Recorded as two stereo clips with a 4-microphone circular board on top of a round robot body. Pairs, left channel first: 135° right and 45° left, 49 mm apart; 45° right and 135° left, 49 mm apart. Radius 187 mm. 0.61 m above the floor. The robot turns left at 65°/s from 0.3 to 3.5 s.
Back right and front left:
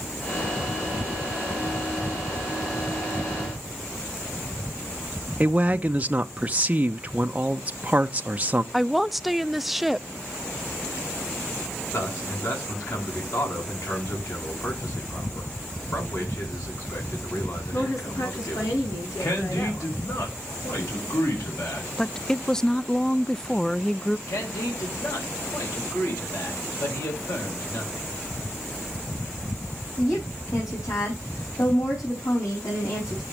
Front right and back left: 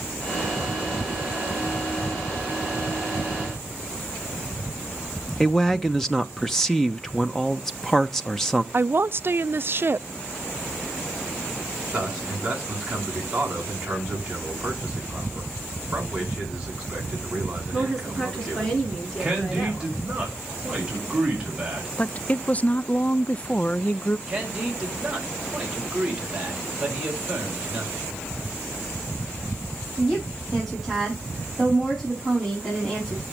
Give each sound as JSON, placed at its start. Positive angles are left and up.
{"t": 5.4, "sound": "a man speaking", "azimuth_deg": 30, "distance_m": 0.9}
{"t": 8.7, "sound": "a woman speaking", "azimuth_deg": 130, "distance_m": 0.7}
{"t": 11.9, "sound": "a man speaking", "azimuth_deg": -150, "distance_m": 9.0}
{"t": 17.7, "sound": "a woman speaking", "azimuth_deg": -135, "distance_m": 8.0}
{"t": 19.2, "sound": "a man speaking", "azimuth_deg": -150, "distance_m": 5.0}
{"t": 22.0, "sound": "a woman speaking", "azimuth_deg": -65, "distance_m": 0.5}
{"t": 24.3, "sound": "a man speaking", "azimuth_deg": -150, "distance_m": 4.0}
{"t": 30.0, "sound": "a woman speaking", "azimuth_deg": -140, "distance_m": 6.0}